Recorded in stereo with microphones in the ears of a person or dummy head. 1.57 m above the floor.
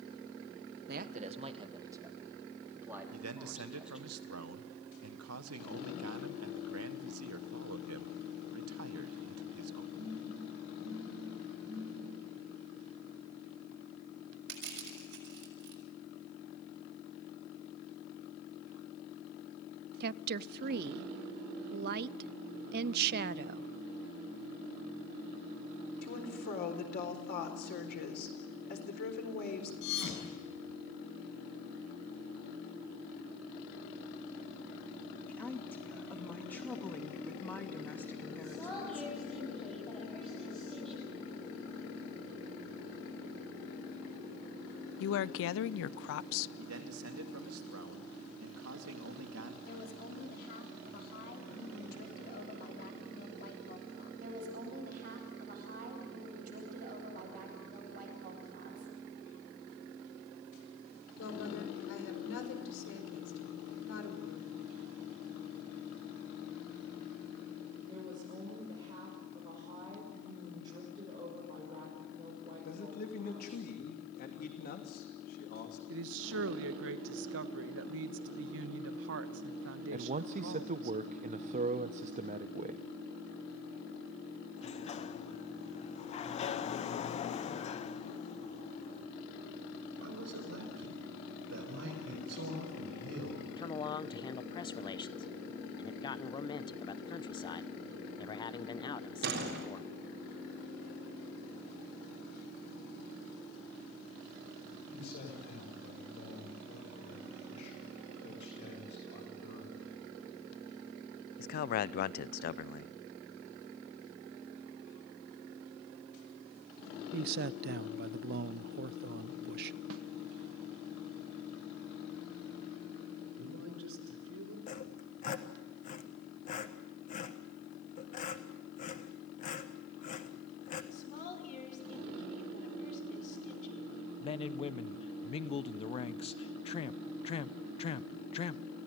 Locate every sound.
0.9 s a man speaking: 50° right (ahead or behind), 1.1 m; by 4.1 s centre (ahead or behind), 5 m
3.1 s a man speaking: 80° right, 1.4 m
9.9 s a phone buzzing: 30° left (ahead or behind), 7.5 m
14.5 s crushing: 55° right (ahead or behind), 6.5 m
20.0 s a woman speaking: 50° right (ahead or behind), 0.5 m
26.0 s a woman speaking: 45° left (ahead or behind), 4 m
29.8 s a thud: 80° left, 6.5 m
35.3 s a woman speaking: 5° left (ahead or behind), 2 m
38.4 s a woman speaking: 10° left (ahead or behind), 8 m
45.0 s a woman speaking: 60° left (ahead or behind), 0.7 m
46.6 s a man speaking: 85° right, 2.5 m
49.6 s a woman speaking: 60° left (ahead or behind), 4.5 m
54.2 s a woman speaking: 40° right (ahead or behind), 9 m
61.2 s a woman speaking: 80° left, 6 m
67.9 s a woman speaking: 20° right (ahead or behind), 6.5 m
72.7 s a man speaking: 40° left (ahead or behind), 2.5 m
75.9 s a woman speaking: 65° right (ahead or behind), 1.1 m
79.9 s a man speaking: 40° right (ahead or behind), 0.7 m
84.6 s a sliding door: 25° left (ahead or behind), 0.6 m
90.0 s a man speaking: 65° right (ahead or behind), 6 m
93.5 s a man speaking: 15° left (ahead or behind), 0.8 m
99.2 s a door slam: 55° right (ahead or behind), 3.5 m
104.9 s a man speaking: 45° left (ahead or behind), 7.5 m
111.4 s a man speaking: 40° left (ahead or behind), 0.6 m
117.1 s a man speaking: 50° right (ahead or behind), 0.5 m
119.9 s a snare drum: 70° right (ahead or behind), 1.3 m
123.4 s a man speaking: 75° right (ahead or behind), 5 m
124.7 s sawing: 35° left (ahead or behind), 1.4 m
130.9 s a woman speaking: 50° left (ahead or behind), 5 m
134.2 s a man speaking: 25° left (ahead or behind), 0.6 m